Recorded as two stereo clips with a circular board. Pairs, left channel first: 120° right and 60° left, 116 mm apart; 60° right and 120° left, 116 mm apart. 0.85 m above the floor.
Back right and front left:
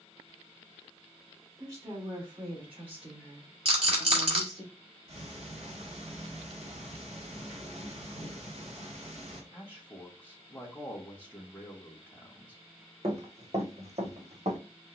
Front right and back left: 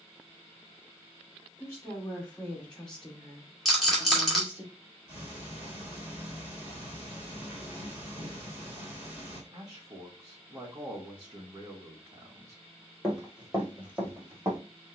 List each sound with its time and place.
1.6 s a woman speaking: 10° left, 3 m; by 4.7 s 45° left, 2.5 m
3.6 s a rattle: 30° left, 2 m
5.1 s ticking: 45° left, 2.5 m
9.5 s a man speaking: 165° left, 1.4 m
13.0 s running footsteps: 35° left, 2.5 m; by 14.6 s 55° left, 2 m